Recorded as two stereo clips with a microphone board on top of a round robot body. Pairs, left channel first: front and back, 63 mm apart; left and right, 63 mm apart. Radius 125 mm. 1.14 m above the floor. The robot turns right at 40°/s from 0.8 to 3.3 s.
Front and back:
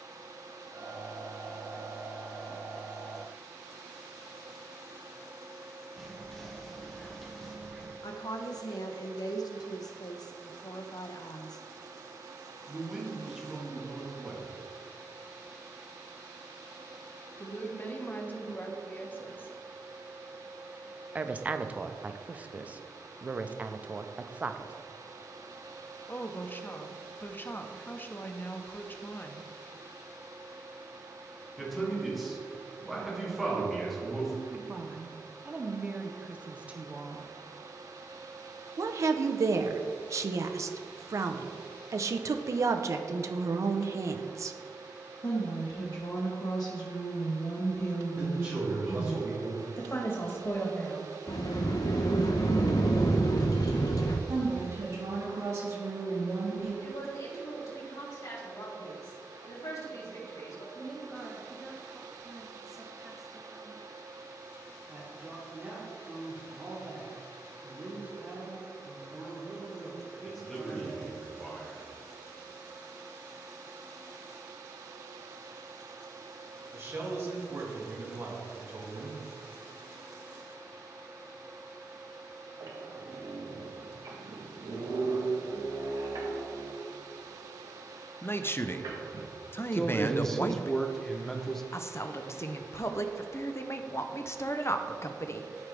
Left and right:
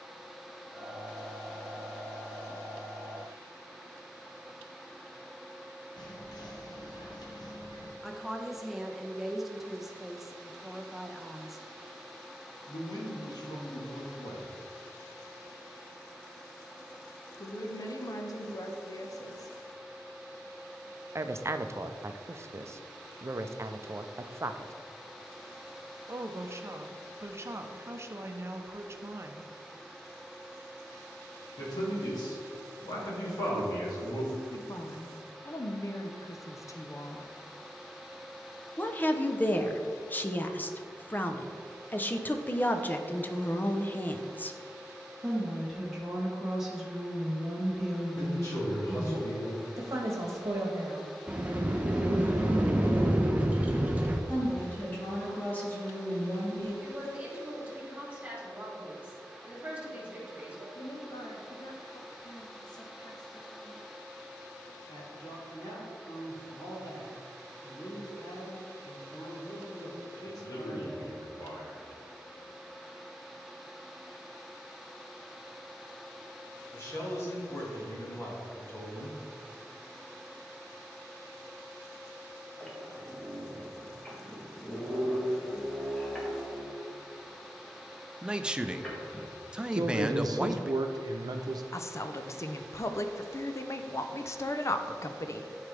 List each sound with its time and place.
6.0 s whispering: 85° left, 1.0 m
8.0 s a woman speaking: 5° right, 0.8 m
12.7 s a man speaking: 100° left, 1.7 m
17.4 s a woman speaking: 60° left, 1.1 m
21.1 s a woman speaking: 120° right, 0.6 m
26.1 s a woman speaking: 50° right, 0.8 m
31.6 s a man speaking: 90° left, 2.5 m
34.5 s a woman speaking: 115° left, 0.8 m
38.8 s a woman speaking: 150° left, 0.7 m
45.2 s a woman speaking: 10° right, 1.1 m
48.2 s a man speaking: 135° left, 2.5 m
49.8 s a woman speaking: 50° right, 1.2 m
51.3 s a sliding door: 20° right, 0.5 m
54.3 s a woman speaking: 150° left, 3 m
56.8 s a woman speaking: 20° right, 2.5 m
60.8 s a woman speaking: 95° left, 1.5 m
64.9 s a man speaking: 120° left, 3 m
70.2 s a man speaking: 85° left, 1.5 m
76.7 s a man speaking: 140° left, 2 m
82.6 s a squeak: 170° left, 1.3 m
88.2 s a man speaking: 20° right, 0.6 m
89.7 s a man speaking: 80° right, 0.8 m
91.7 s a woman speaking: 45° left, 0.6 m